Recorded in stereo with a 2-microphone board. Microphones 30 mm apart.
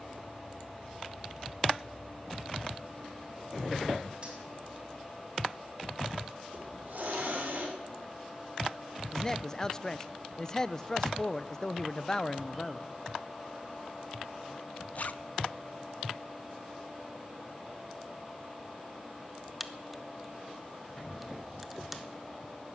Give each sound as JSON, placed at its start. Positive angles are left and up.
{"t": 4.2, "sound": "keys jangling", "side_deg": -35, "distance_m": 7.5}
{"t": 6.5, "sound": "a hiss", "side_deg": -65, "distance_m": 6.0}
{"t": 9.1, "sound": "a man speaking", "side_deg": 20, "distance_m": 0.5}
{"t": 14.9, "sound": "a zipper", "side_deg": 50, "distance_m": 0.6}
{"t": 19.6, "sound": "a crack", "side_deg": -5, "distance_m": 1.0}